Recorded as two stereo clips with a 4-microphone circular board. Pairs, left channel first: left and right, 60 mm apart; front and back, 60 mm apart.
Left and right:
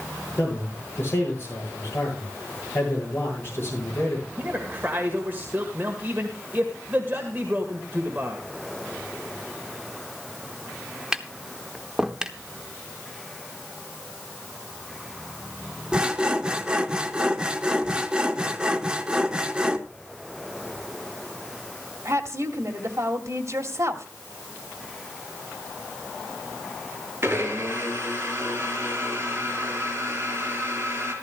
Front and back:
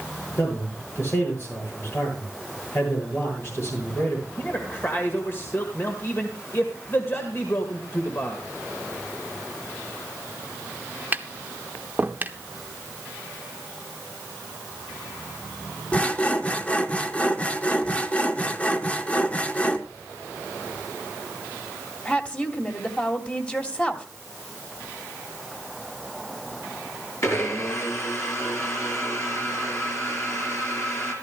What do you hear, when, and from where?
0.4 s a man speaking: 45° left, 9 m
4.4 s a man speaking: 45° right, 1.9 m
11.1 s tapping: 160° right, 0.8 m
15.9 s sawing: 40° right, 0.9 m
22.1 s a woman speaking: 70° right, 1.9 m
27.2 s a blender: 40° right, 5 m